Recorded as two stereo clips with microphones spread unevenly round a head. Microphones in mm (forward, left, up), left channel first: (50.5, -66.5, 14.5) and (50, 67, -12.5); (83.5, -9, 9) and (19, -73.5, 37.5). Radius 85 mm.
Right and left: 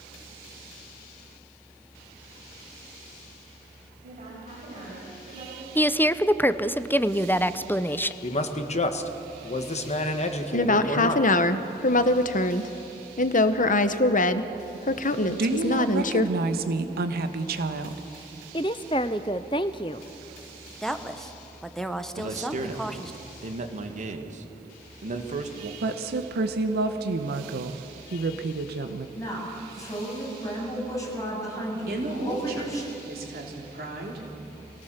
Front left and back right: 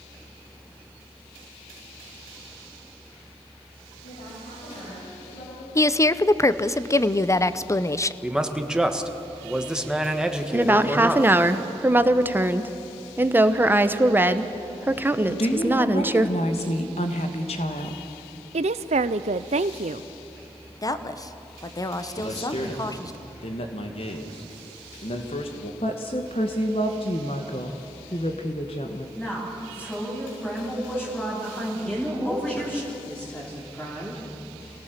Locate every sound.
4.0 s a woman speaking: 55° left, 7 m
5.8 s a woman speaking: 15° right, 0.8 m
8.2 s a man speaking: 50° right, 1.7 m
10.5 s a woman speaking: 65° right, 1.0 m
15.3 s a woman speaking: 85° left, 1.4 m
18.5 s a woman speaking: 155° right, 0.6 m
20.8 s a woman speaking: straight ahead, 1.3 m
22.2 s a man speaking: 65° left, 2 m
25.8 s a woman speaking: 95° left, 1.1 m
29.2 s a woman speaking: 25° right, 9.5 m
31.9 s a woman speaking: 130° left, 3 m